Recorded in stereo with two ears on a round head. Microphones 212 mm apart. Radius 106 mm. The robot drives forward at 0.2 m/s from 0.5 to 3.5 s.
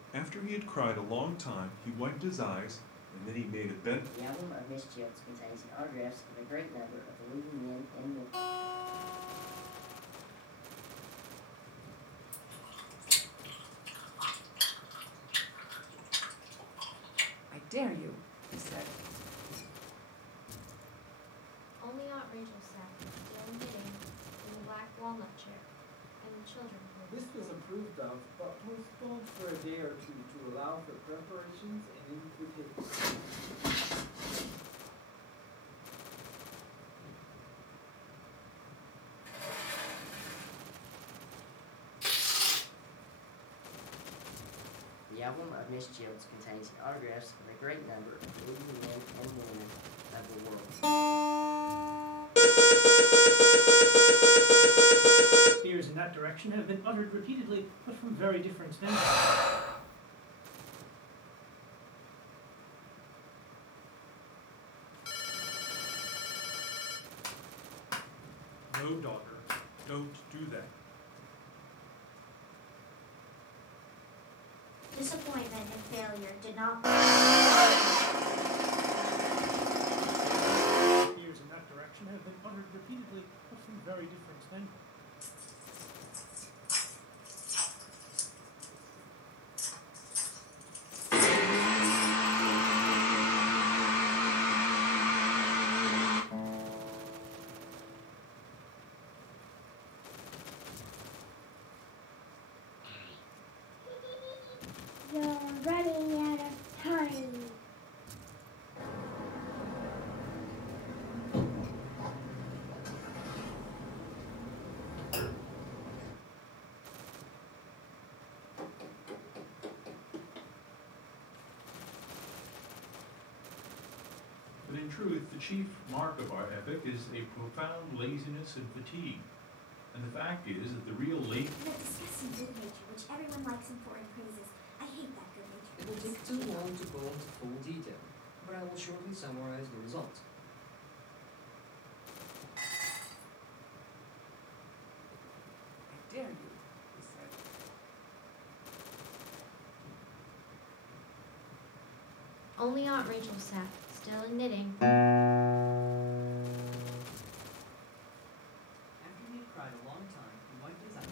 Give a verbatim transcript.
After he had cried a long time, he wiped his eyes, and then he made a bent. The album of Miss Childs contains autographs of a great number of the leading men and women. I dare you, he said. Only Aunt Rachel sat, still knitting, in the black walnut chair, and the children heard. This was approved of, but postponed for a day or two to allow for preparations and invitations. The album of Miss Childs contains autographs of a great number of leading men and women of the world. Fears in that direction have been uttered repeatedly, but from very different standpoints. No, daughter, don't do that. Disappointment and failure did not. Fears in that direction have been uttered repeatedly, but from very different standpoints. You're running out of time. But in truth, the chief mark of our epoch is a profound laziness and fatigue. And the fact is that the real late... That disgusting good nature, which everyone likes and for and praises. I hate that good nature. It will take too long to go into full detail, but I will shortly summarize the results. I dare you, he said. Only Aunt Rachel sat, still in knitting.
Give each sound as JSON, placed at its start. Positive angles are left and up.
{"t": 0.1, "sound": "a man speaking", "side_deg": 30, "distance_m": 0.5}
{"t": 4.1, "sound": "a man speaking", "side_deg": 15, "distance_m": 1.9}
{"t": 8.3, "sound": "a guitar", "side_deg": 30, "distance_m": 1.6}
{"t": 12.3, "sound": "chewing", "side_deg": 25, "distance_m": 1.9}
{"t": 17.5, "sound": "a woman speaking", "side_deg": -15, "distance_m": 0.6}
{"t": 21.8, "sound": "a woman speaking", "side_deg": 65, "distance_m": 1.2}
{"t": 27.1, "sound": "a man speaking", "side_deg": -25, "distance_m": 1.2}
{"t": 32.8, "sound": "scissors", "side_deg": 20, "distance_m": 1.9}
{"t": 39.2, "sound": "a sliding door", "side_deg": 10, "distance_m": 0.8}
{"t": 42.0, "sound": "tearing paper", "side_deg": 0, "distance_m": 1.8}
{"t": 45.1, "sound": "a man speaking", "side_deg": 85, "distance_m": 0.7}
{"t": 50.8, "sound": "a guitar", "side_deg": 20, "distance_m": 1.1}
{"t": 52.4, "sound": "an alarm", "side_deg": 30, "distance_m": 1.3}
{"t": 55.6, "sound": "a man speaking", "side_deg": -80, "distance_m": 0.5}
{"t": 58.8, "sound": "breathing", "side_deg": 0, "distance_m": 1.0}
{"t": 65.0, "sound": "a ringtone", "side_deg": 20, "distance_m": 0.5}
{"t": 67.2, "sound": "a clap", "side_deg": 15, "distance_m": 1.1}
{"t": 68.7, "sound": "a woman speaking", "side_deg": 75, "distance_m": 0.7}
{"t": 75.0, "sound": "a woman speaking", "side_deg": 5, "distance_m": 2.0}
{"t": 76.8, "sound": "a drill", "side_deg": -15, "distance_m": 0.7}
{"t": 81.2, "sound": "a man speaking", "side_deg": -20, "distance_m": 0.6}
{"t": 85.2, "sound": "tearing paper", "side_deg": 25, "distance_m": 1.1}
{"t": 91.1, "sound": "a blender", "side_deg": 10, "distance_m": 0.9}
{"t": 96.3, "sound": "a guitar", "side_deg": 15, "distance_m": 0.7}
{"t": 102.8, "sound": "a child speaking", "side_deg": 15, "distance_m": 0.6}
{"t": 108.8, "sound": "a door slam", "side_deg": 40, "distance_m": 1.2}
{"t": 115.1, "sound": "a clunk", "side_deg": 25, "distance_m": 1.5}
{"t": 118.6, "sound": "running footsteps", "side_deg": 25, "distance_m": 1.7}
{"t": 124.7, "sound": "a man speaking", "side_deg": 40, "distance_m": 1.6}
{"t": 131.6, "sound": "a woman speaking", "side_deg": -20, "distance_m": 1.4}
{"t": 135.8, "sound": "a man speaking", "side_deg": -5, "distance_m": 1.9}
{"t": 142.6, "sound": "dishes clattering", "side_deg": -25, "distance_m": 0.9}
{"t": 145.9, "sound": "a woman speaking", "side_deg": -10, "distance_m": 0.8}
{"t": 152.6, "sound": "a woman speaking", "side_deg": 55, "distance_m": 0.6}
{"t": 154.8, "sound": "a guitar", "side_deg": 80, "distance_m": 0.7}
{"t": 159.0, "sound": "a man speaking", "side_deg": 0, "distance_m": 1.7}